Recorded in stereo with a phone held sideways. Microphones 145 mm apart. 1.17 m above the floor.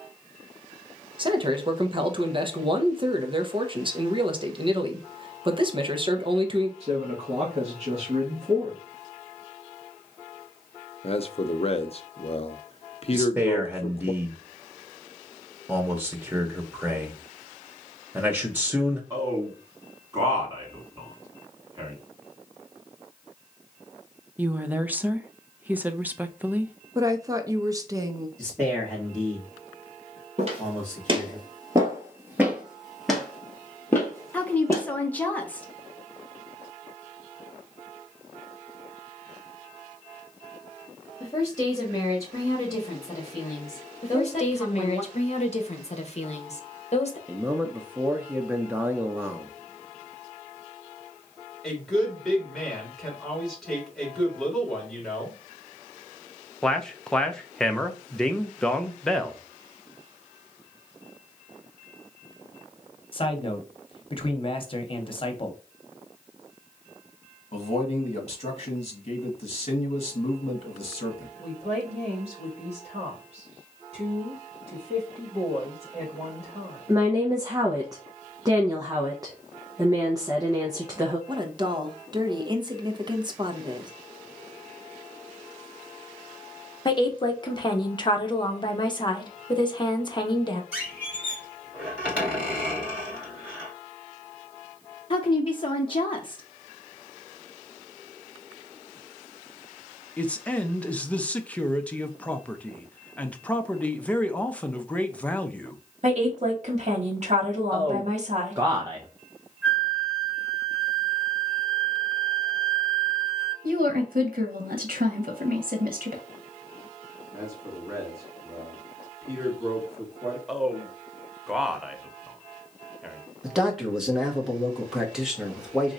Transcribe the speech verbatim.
Senators were compelled to invest one-third of their fortunes in real estate in Italy, but this measure served only to... Seven o'clock has just ridden forward. As for the Reds, well, Peter... Despair had indeed almost secured her prey, and I should soon... Oh, God, I hope not. Harry. You are there, sir? He said respectfully. But I thought you were staying... Despair had indeed almost secured her. How can you be so unjust? The first days of marriage bring out a different set of feelings. The first days of marriage bring out a different set of feelings. Those that... A moment before, he had been dying alone. A good big man can always take a good little one, you know. Clash, clash, hammer, ding, dong, bell. Side note, between master and disciple. Avoiding the obstructions gave it the sinuous movement of the serpent. We played games with these tops. Two to fifty boards at one time. My name is Howitt. Daniel Howitt, the man said in answer to the hook. What a dull, dirty, insignificant spot it is. My ape-like companion trotted along by my side, with his hands hanging down. How can you be so unjust? Its end is the security of property, and property very often of great value. My ape-like companion trotted along oh, by my side. God, I... You are a good girl not to triumph over me, said Mister Bell. As for the Reds, well, Peter groped for quite... Oh, God, I hope not. Harry. The doctor was an affable local practitioner with white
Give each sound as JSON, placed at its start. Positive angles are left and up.
{"t": 1.2, "sound": "a man speaking", "side_deg": -35, "distance_m": 0.8}
{"t": 6.8, "sound": "a man speaking", "side_deg": -35, "distance_m": 1.7}
{"t": 11.0, "sound": "a man speaking", "side_deg": 45, "distance_m": 0.5}
{"t": 13.1, "sound": "a man speaking", "side_deg": -10, "distance_m": 0.7}
{"t": 19.1, "sound": "a man speaking", "side_deg": -20, "distance_m": 3.0}
{"t": 24.4, "sound": "a woman speaking", "side_deg": -10, "distance_m": 0.5}
{"t": 26.9, "sound": "a woman speaking", "side_deg": -25, "distance_m": 0.6}
{"t": 28.4, "sound": "a man speaking", "side_deg": -15, "distance_m": 2.5}
{"t": 30.4, "sound": "footsteps", "side_deg": -45, "distance_m": 1.6}
{"t": 34.3, "sound": "a woman speaking", "side_deg": 10, "distance_m": 1.1}
{"t": 41.2, "sound": "a woman speaking", "side_deg": 25, "distance_m": 2.0}
{"t": 44.0, "sound": "a woman speaking", "side_deg": 50, "distance_m": 1.0}
{"t": 47.3, "sound": "a man speaking", "side_deg": -10, "distance_m": 0.5}
{"t": 51.6, "sound": "a woman speaking", "side_deg": 0, "distance_m": 2.5}
{"t": 56.6, "sound": "a man speaking", "side_deg": 5, "distance_m": 0.5}
{"t": 63.1, "sound": "a man speaking", "side_deg": 35, "distance_m": 0.8}
{"t": 67.5, "sound": "a man speaking", "side_deg": 45, "distance_m": 1.6}
{"t": 71.4, "sound": "a woman speaking", "side_deg": -40, "distance_m": 2.0}
{"t": 76.9, "sound": "a woman speaking", "side_deg": -25, "distance_m": 0.9}
{"t": 81.3, "sound": "a woman speaking", "side_deg": -30, "distance_m": 0.9}
{"t": 86.8, "sound": "a woman speaking", "side_deg": 30, "distance_m": 1.0}
{"t": 90.7, "sound": "a squeak", "side_deg": -10, "distance_m": 3.0}
{"t": 95.1, "sound": "a woman speaking", "side_deg": 35, "distance_m": 0.6}
{"t": 100.2, "sound": "a man speaking", "side_deg": 10, "distance_m": 0.6}
{"t": 106.0, "sound": "a woman speaking", "side_deg": -50, "distance_m": 2.0}
{"t": 107.7, "sound": "a man speaking", "side_deg": -25, "distance_m": 0.7}
{"t": 109.6, "sound": "a flute", "side_deg": -5, "distance_m": 3.0}
{"t": 113.6, "sound": "a woman speaking", "side_deg": -90, "distance_m": 1.4}
{"t": 117.3, "sound": "a man speaking", "side_deg": -25, "distance_m": 2.5}
{"t": 120.5, "sound": "a man speaking", "side_deg": 0, "distance_m": 0.7}
{"t": 123.4, "sound": "a man speaking", "side_deg": -5, "distance_m": 1.5}